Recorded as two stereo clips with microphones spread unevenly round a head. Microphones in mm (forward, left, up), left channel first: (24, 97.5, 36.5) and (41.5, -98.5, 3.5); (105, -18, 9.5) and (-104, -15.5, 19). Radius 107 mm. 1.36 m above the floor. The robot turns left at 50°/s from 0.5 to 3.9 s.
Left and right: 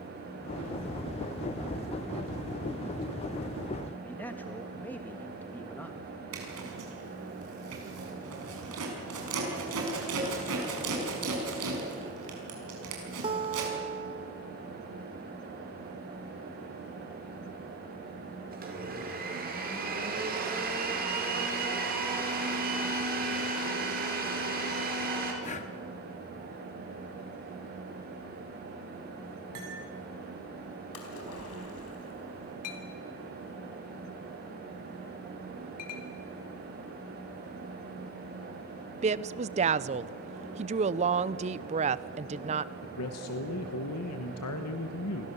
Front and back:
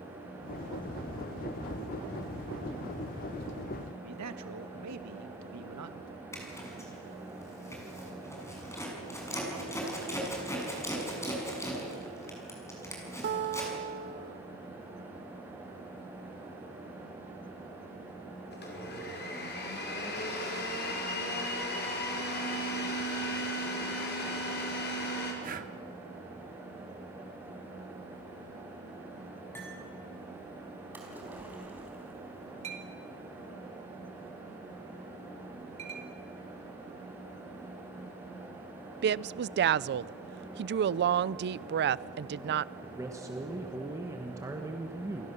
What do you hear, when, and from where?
4.0 s a man speaking: 175° left, 1.3 m
6.3 s a zipper: 80° right, 6 m
13.2 s a guitar: 155° right, 1.6 m
18.5 s a blender: 40° right, 5 m
25.4 s breathing: 135° left, 1.1 m
29.6 s cutlery clinking: 80° right, 7 m
30.9 s a splash: 100° left, 4.5 m
32.6 s a clink: 115° left, 3 m
39.0 s a woman speaking: 140° right, 0.5 m
42.8 s a man speaking: 100° left, 1.3 m